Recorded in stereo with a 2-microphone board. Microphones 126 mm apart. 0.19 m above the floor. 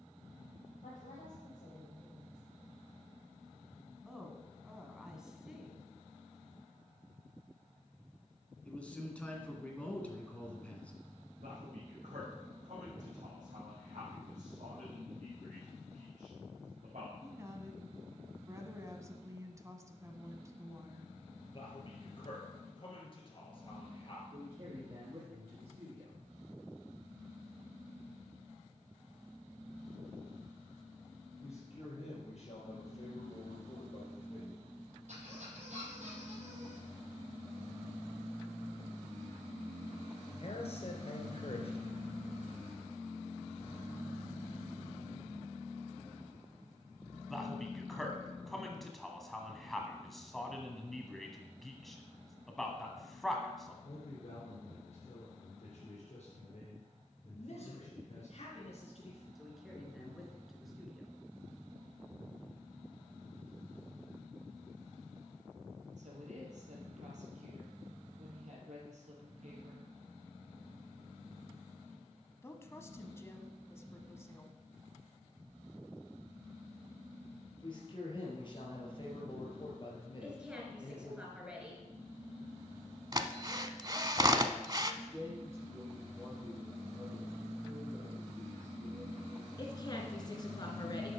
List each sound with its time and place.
0.8 s a woman speaking: 65° left (ahead or behind), 4 m
4.0 s a woman speaking: 5° right (ahead or behind), 1.6 m
8.7 s a man speaking: 10° left (ahead or behind), 2 m
11.4 s a man speaking: 80° right, 5 m
17.2 s a woman speaking: 25° right (ahead or behind), 1.1 m
21.5 s a man speaking: 40° left (ahead or behind), 4 m
24.3 s a man speaking: 45° right (ahead or behind), 4.5 m
31.3 s a man speaking: 50° left (ahead or behind), 4.5 m
35.1 s a squeak: 65° right (ahead or behind), 5 m
40.4 s a man speaking: 55° left (ahead or behind), 2.5 m
47.3 s a man speaking: centre (ahead or behind), 1.5 m
53.8 s a man speaking: 60° left (ahead or behind), 3 m
57.3 s a man speaking: 55° left (ahead or behind), 3 m
59.4 s a man speaking: centre (ahead or behind), 2.5 m
66.0 s a woman speaking: 65° right (ahead or behind), 4 m
72.4 s a woman speaking: 20° left (ahead or behind), 1.0 m
77.5 s a man speaking: 40° left (ahead or behind), 3.5 m
80.2 s a woman speaking: 15° right (ahead or behind), 3 m
83.1 s a drill: 30° right (ahead or behind), 0.6 m
85.0 s a man speaking: 20° right (ahead or behind), 3.5 m
89.6 s a woman speaking: 35° left (ahead or behind), 2 m